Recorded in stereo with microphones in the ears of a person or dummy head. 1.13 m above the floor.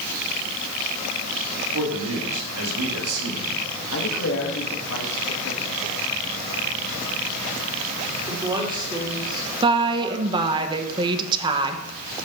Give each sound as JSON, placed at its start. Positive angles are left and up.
{"t": 1.7, "sound": "a man speaking", "side_deg": -85, "distance_m": 2.5}
{"t": 3.9, "sound": "a man speaking", "side_deg": 70, "distance_m": 2.0}
{"t": 8.3, "sound": "a woman speaking", "side_deg": -20, "distance_m": 2.0}
{"t": 9.6, "sound": "a woman speaking", "side_deg": -25, "distance_m": 1.0}